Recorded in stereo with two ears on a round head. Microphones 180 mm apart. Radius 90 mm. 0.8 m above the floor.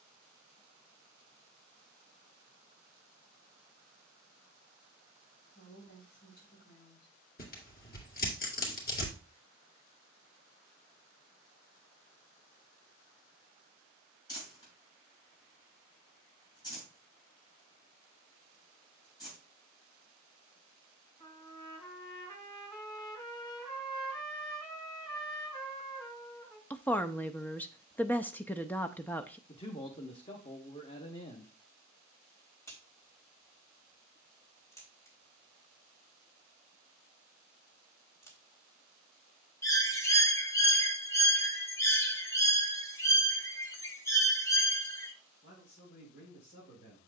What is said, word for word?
Oh, that's much of a grind. Farm laborers, the best he could adopt about. The tumult and the scuffle were at an end. Why don't somebody bring the supper bell?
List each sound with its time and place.
5.5 s a woman speaking: 55° left (ahead or behind), 4 m
7.4 s tearing paper: 50° left (ahead or behind), 2.5 m
14.3 s crumpling: 20° left (ahead or behind), 6.5 m
21.2 s a trumpet: 20° left (ahead or behind), 2 m
26.7 s a woman speaking: 10° left (ahead or behind), 0.6 m
29.5 s a man speaking: 30° left (ahead or behind), 1.0 m
32.7 s a crack: 15° left (ahead or behind), 3 m
39.6 s a bird: 15° left (ahead or behind), 0.8 m
45.4 s a man speaking: 50° left (ahead or behind), 5 m